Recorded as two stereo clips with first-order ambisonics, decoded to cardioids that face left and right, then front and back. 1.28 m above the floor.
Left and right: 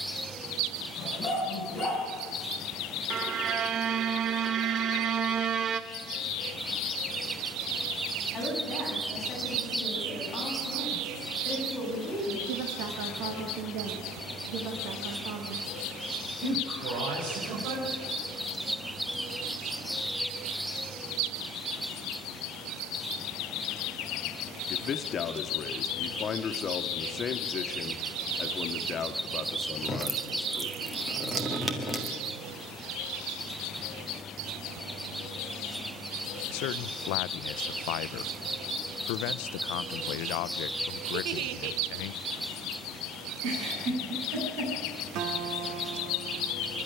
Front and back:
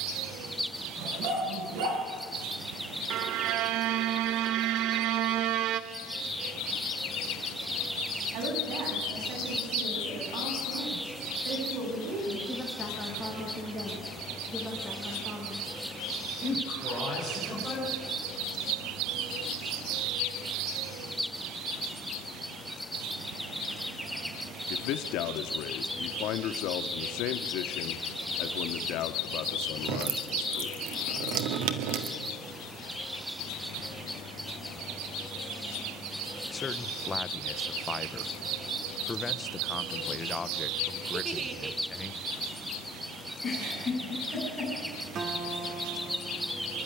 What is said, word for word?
You cry, sycophant? If this doubt is raised, we find ourselves in the same position as when the doubt about the sunrise was proved. Certain flabbiness of fiber prevents the contemplated object from gripping him any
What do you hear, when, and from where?
1.0 s a dog barking: 175° left, 7 m; by 2.0 s 175° right, 6 m
3.1 s a violin: 145° right, 0.7 m
8.3 s a woman speaking: 165° left, 9.5 m
12.5 s a woman speaking: 95° right, 2.5 m
16.4 s a man speaking: 115° right, 6.5 m
24.7 s a man speaking: 30° left, 1.2 m
29.9 s dripping: 170° right, 1.7 m
36.5 s a man speaking: 75° left, 0.6 m
41.1 s a giggle: 105° right, 0.8 m
43.4 s a giggle: 85° right, 8.5 m
45.1 s a guitar: 125° right, 1.5 m